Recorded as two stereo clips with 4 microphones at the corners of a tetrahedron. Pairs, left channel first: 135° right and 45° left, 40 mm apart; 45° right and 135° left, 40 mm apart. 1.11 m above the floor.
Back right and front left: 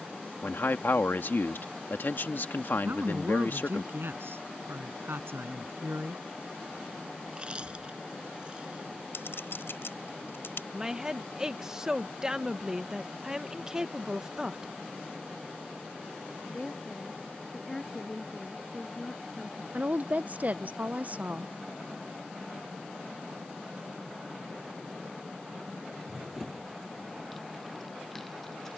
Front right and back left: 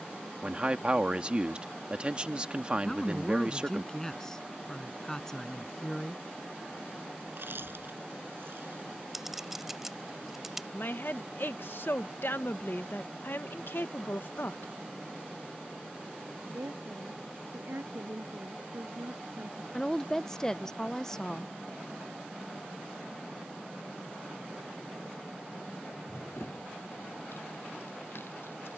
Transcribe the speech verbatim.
When high power is used, attention is confined within very circumstances. My head aches so damnably that I am incapable of thought. An old bedstead was all I saw.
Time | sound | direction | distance
0.4 | a man speaking | 165° right | ?
2.8 | a woman speaking | 30° left | ?
7.3 | chewing | 110° left | ?
9.1 | a clink | 145° right | ?
10.7 | a woman speaking | 30° right | ?
16.5 | a woman speaking | 145° left | ?
19.7 | a woman speaking | 25° left | ?
26.1 | running footsteps | 40° right | ?